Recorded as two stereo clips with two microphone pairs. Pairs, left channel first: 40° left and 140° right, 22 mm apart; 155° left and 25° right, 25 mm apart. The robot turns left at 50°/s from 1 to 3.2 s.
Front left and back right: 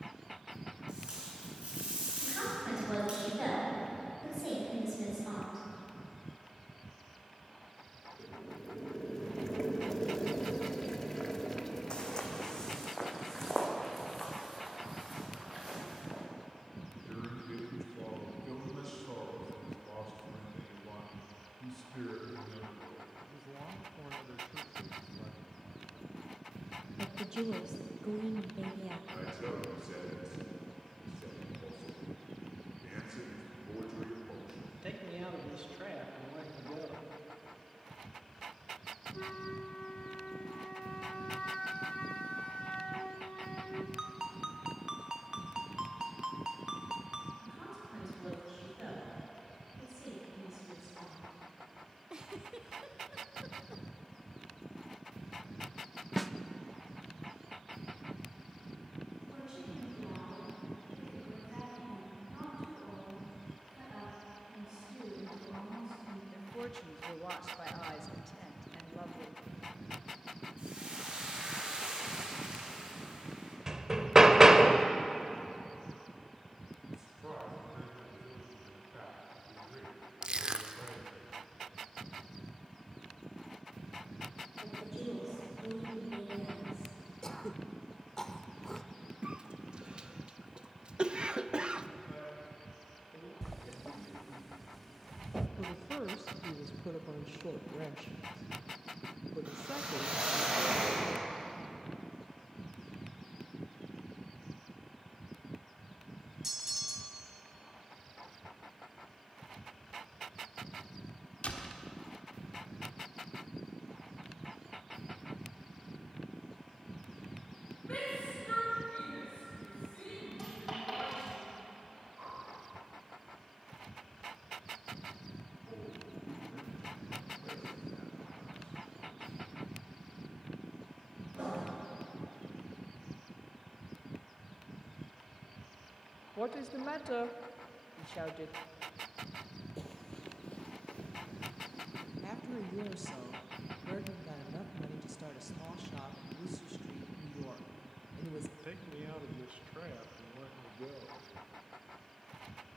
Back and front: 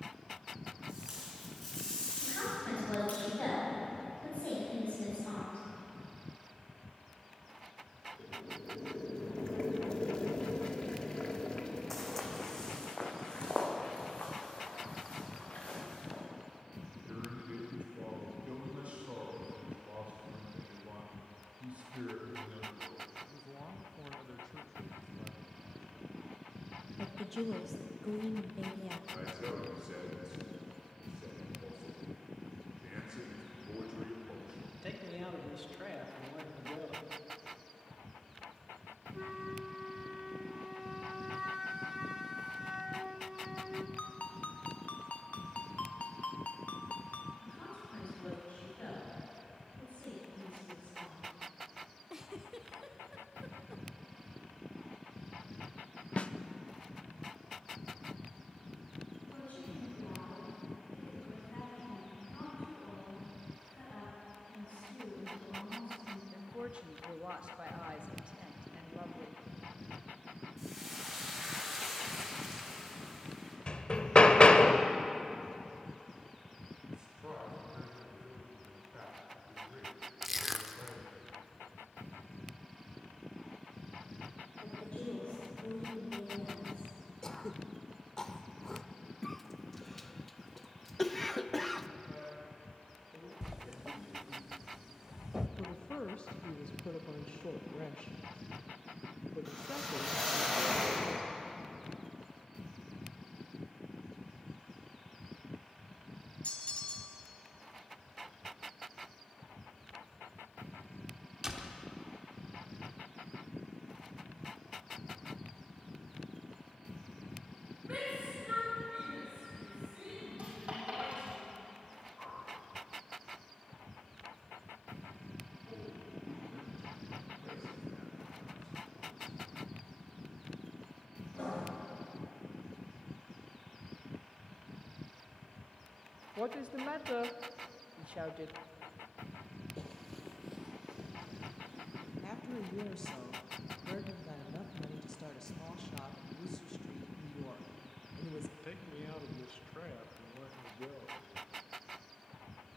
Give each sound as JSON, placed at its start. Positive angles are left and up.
{"t": 0.9, "sound": "tape being pulled", "azimuth_deg": -90, "distance_m": 5.0}
{"t": 2.2, "sound": "a woman speaking", "azimuth_deg": 180, "distance_m": 6.0}
{"t": 8.2, "sound": "boiling", "azimuth_deg": 105, "distance_m": 1.1}
{"t": 11.9, "sound": "footsteps", "azimuth_deg": 80, "distance_m": 1.8}
{"t": 17.0, "sound": "a man speaking", "azimuth_deg": -50, "distance_m": 2.5}
{"t": 23.2, "sound": "a man speaking", "azimuth_deg": -145, "distance_m": 0.7}
{"t": 27.0, "sound": "a woman speaking", "azimuth_deg": -105, "distance_m": 0.7}
{"t": 29.1, "sound": "a man speaking", "azimuth_deg": -80, "distance_m": 1.9}
{"t": 34.8, "sound": "a man speaking", "azimuth_deg": -100, "distance_m": 1.8}
{"t": 39.1, "sound": "a flute", "azimuth_deg": 45, "distance_m": 0.8}
{"t": 44.0, "sound": "a ringtone", "azimuth_deg": 160, "distance_m": 0.6}
{"t": 47.4, "sound": "a woman speaking", "azimuth_deg": 135, "distance_m": 6.5}
{"t": 52.1, "sound": "a giggle", "azimuth_deg": -95, "distance_m": 0.7}
{"t": 56.2, "sound": "a snare drum", "azimuth_deg": 125, "distance_m": 0.5}
{"t": 59.3, "sound": "a woman speaking", "azimuth_deg": 150, "distance_m": 7.0}
{"t": 66.3, "sound": "a woman speaking", "azimuth_deg": -40, "distance_m": 1.0}
{"t": 70.6, "sound": "frying", "azimuth_deg": -105, "distance_m": 3.5}
{"t": 73.7, "sound": "hammering", "azimuth_deg": 165, "distance_m": 0.7}
{"t": 76.9, "sound": "a man speaking", "azimuth_deg": -80, "distance_m": 3.5}
{"t": 80.2, "sound": "crushing", "azimuth_deg": -105, "distance_m": 0.6}
{"t": 84.6, "sound": "a woman speaking", "azimuth_deg": 140, "distance_m": 2.5}
{"t": 87.2, "sound": "throat clearing", "azimuth_deg": 100, "distance_m": 0.6}
{"t": 89.2, "sound": "a cough", "azimuth_deg": -120, "distance_m": 0.5}
{"t": 92.1, "sound": "a man speaking", "azimuth_deg": 60, "distance_m": 2.5}
{"t": 93.4, "sound": "writing", "azimuth_deg": -60, "distance_m": 0.6}
{"t": 95.6, "sound": "a woman speaking", "azimuth_deg": 140, "distance_m": 0.5}
{"t": 99.5, "sound": "a whoosh", "azimuth_deg": -115, "distance_m": 4.0}
{"t": 106.4, "sound": "a bell", "azimuth_deg": 145, "distance_m": 1.2}
{"t": 111.4, "sound": "a door slam", "azimuth_deg": 50, "distance_m": 1.1}
{"t": 117.8, "sound": "a shout", "azimuth_deg": 20, "distance_m": 3.5}
{"t": 120.4, "sound": "a dropped coin", "azimuth_deg": -60, "distance_m": 4.0}
{"t": 122.2, "sound": "a whoosh", "azimuth_deg": -150, "distance_m": 4.0}
{"t": 125.7, "sound": "a man speaking", "azimuth_deg": 90, "distance_m": 6.0}
{"t": 131.3, "sound": "writing", "azimuth_deg": -170, "distance_m": 6.5}
{"t": 136.4, "sound": "a woman speaking", "azimuth_deg": -25, "distance_m": 0.5}
{"t": 139.8, "sound": "running footsteps", "azimuth_deg": 120, "distance_m": 1.1}
{"t": 142.2, "sound": "a woman speaking", "azimuth_deg": 160, "distance_m": 0.7}
{"t": 148.6, "sound": "a man speaking", "azimuth_deg": -150, "distance_m": 0.7}